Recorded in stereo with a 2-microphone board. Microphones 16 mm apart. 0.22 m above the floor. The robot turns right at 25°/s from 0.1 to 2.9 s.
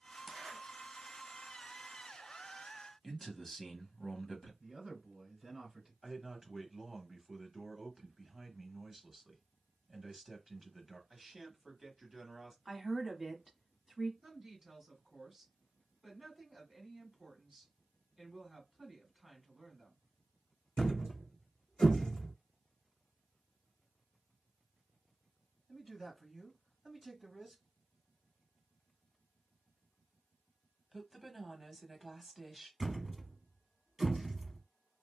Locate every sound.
0.3 s a zipper: 30° right (ahead or behind), 1.4 m; by 0.6 s 25° right (ahead or behind), 1.4 m
3.0 s a man speaking: 10° left (ahead or behind), 1.1 m
4.6 s a man speaking: 25° right (ahead or behind), 2.5 m
6.0 s a man speaking: 20° right (ahead or behind), 0.9 m
11.1 s a man speaking: 20° right (ahead or behind), 1.1 m
12.7 s a woman speaking: 20° right (ahead or behind), 1.3 m
14.2 s a woman speaking: 25° right (ahead or behind), 1.6 m
20.8 s a thud: 60° left (ahead or behind), 0.6 m
25.7 s a man speaking: 25° right (ahead or behind), 1.6 m
30.9 s a woman speaking: 20° right (ahead or behind), 1.0 m
32.8 s a thud: 25° right (ahead or behind), 0.6 m